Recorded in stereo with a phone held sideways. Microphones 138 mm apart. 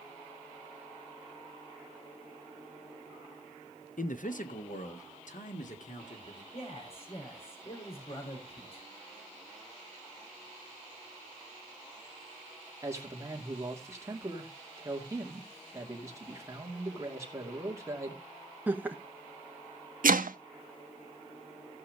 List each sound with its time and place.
4.0 s a man speaking: 75° left (ahead or behind), 0.7 m; by 6.4 s 65° left (ahead or behind), 2.5 m
6.5 s a man speaking: 45° left (ahead or behind), 4 m
12.8 s a man speaking: 20° right (ahead or behind), 2.5 m
18.7 s laughter: 15° right (ahead or behind), 1.5 m
20.0 s chopping: 85° right, 0.5 m